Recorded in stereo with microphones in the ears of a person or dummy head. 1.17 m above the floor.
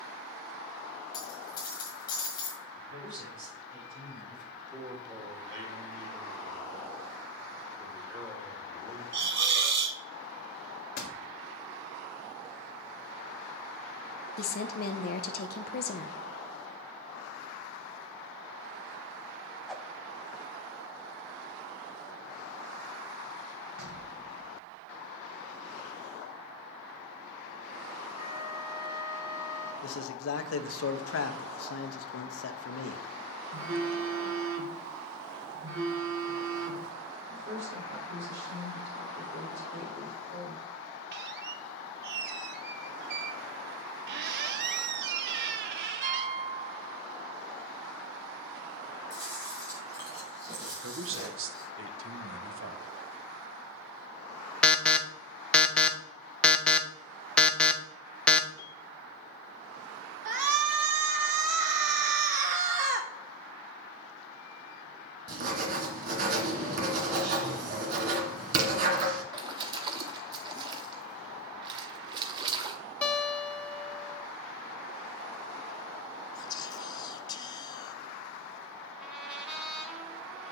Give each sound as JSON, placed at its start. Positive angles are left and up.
{"t": 1.1, "sound": "a dropped coin", "side_deg": 20, "distance_m": 1.9}
{"t": 2.7, "sound": "a man speaking", "side_deg": -45, "distance_m": 4.5}
{"t": 4.5, "sound": "a man speaking", "side_deg": -25, "distance_m": 2.0}
{"t": 9.1, "sound": "a hiss", "side_deg": -55, "distance_m": 0.8}
{"t": 11.0, "sound": "a door slam", "side_deg": 50, "distance_m": 1.6}
{"t": 14.4, "sound": "a woman speaking", "side_deg": 45, "distance_m": 0.7}
{"t": 19.7, "sound": "a whoosh", "side_deg": 5, "distance_m": 0.6}
{"t": 23.8, "sound": "knocking", "side_deg": -80, "distance_m": 3.0}
{"t": 28.2, "sound": "a flute", "side_deg": -15, "distance_m": 4.0}
{"t": 29.8, "sound": "a man speaking", "side_deg": 85, "distance_m": 0.9}
{"t": 33.5, "sound": "a phone buzzing", "side_deg": -65, "distance_m": 1.5}
{"t": 37.3, "sound": "a woman speaking", "side_deg": -60, "distance_m": 4.0}
{"t": 41.1, "sound": "a squeak", "side_deg": -65, "distance_m": 0.7}
{"t": 46.0, "sound": "a piano", "side_deg": -45, "distance_m": 2.5}
{"t": 49.1, "sound": "chewing", "side_deg": -20, "distance_m": 3.0}
{"t": 50.6, "sound": "a man speaking", "side_deg": -60, "distance_m": 0.8}
{"t": 54.6, "sound": "an alarm", "side_deg": 5, "distance_m": 0.8}
{"t": 58.6, "sound": "a piano", "side_deg": 20, "distance_m": 1.4}
{"t": 60.2, "sound": "a shout", "side_deg": -45, "distance_m": 3.0}
{"t": 65.3, "sound": "writing", "side_deg": -55, "distance_m": 2.0}
{"t": 69.3, "sound": "a splash", "side_deg": -25, "distance_m": 0.9}
{"t": 73.0, "sound": "a guitar", "side_deg": 5, "distance_m": 1.3}
{"t": 76.3, "sound": "whispering", "side_deg": 25, "distance_m": 0.5}
{"t": 79.0, "sound": "a trumpet", "side_deg": -5, "distance_m": 1.6}